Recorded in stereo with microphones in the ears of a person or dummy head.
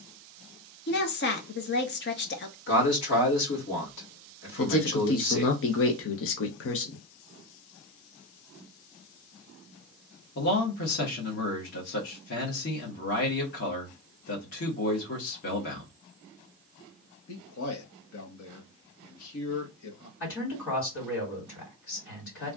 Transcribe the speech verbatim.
He now sat with his legs stretched out. God has tried us with want, and for the difficulties will not be great to a discreet person. A long procession emerged of such fantasy and variety of color that the two boys were spellbound. Be quiet down there and hear it. I turned across the railroad tracks and cut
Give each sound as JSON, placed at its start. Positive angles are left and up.
{"t": 0.9, "sound": "a woman speaking", "side_deg": 50, "distance_m": 0.8}
{"t": 2.7, "sound": "a man speaking", "side_deg": 55, "distance_m": 2.0}
{"t": 4.6, "sound": "a man speaking", "side_deg": 60, "distance_m": 0.6}
{"t": 10.3, "sound": "a man speaking", "side_deg": 55, "distance_m": 1.3}
{"t": 17.3, "sound": "a man speaking", "side_deg": 70, "distance_m": 1.1}
{"t": 20.2, "sound": "a man speaking", "side_deg": 65, "distance_m": 2.5}